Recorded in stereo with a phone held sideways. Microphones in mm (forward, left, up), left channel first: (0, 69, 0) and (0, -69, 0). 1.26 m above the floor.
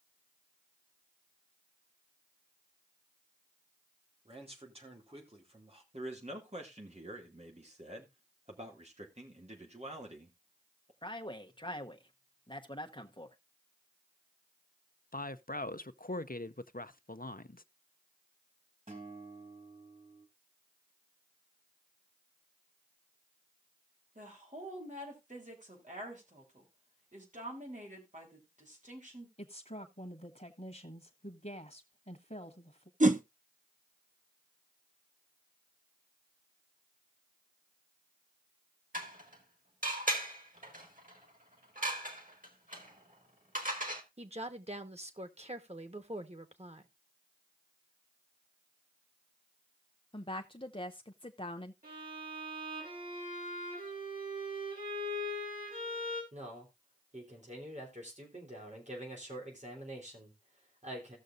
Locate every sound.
4.2 s a man speaking: 45° right (ahead or behind), 2.5 m
5.9 s a man speaking: 50° right (ahead or behind), 2 m
11.0 s a man speaking: 35° left (ahead or behind), 1.1 m
15.1 s a woman speaking: 75° left (ahead or behind), 0.6 m
18.9 s a guitar: 60° right (ahead or behind), 2.5 m
24.1 s a woman speaking: 60° right (ahead or behind), 3.5 m
29.4 s a woman speaking: 60° left (ahead or behind), 1.1 m
33.0 s a whoosh: 60° right (ahead or behind), 0.8 m
38.9 s dishes clattering: 65° right (ahead or behind), 2.0 m
44.2 s a woman speaking: 45° right (ahead or behind), 1.1 m
50.1 s a woman speaking: 35° left (ahead or behind), 0.6 m
51.8 s a violin: 80° right, 5.5 m
56.3 s a man speaking: 55° right (ahead or behind), 3.5 m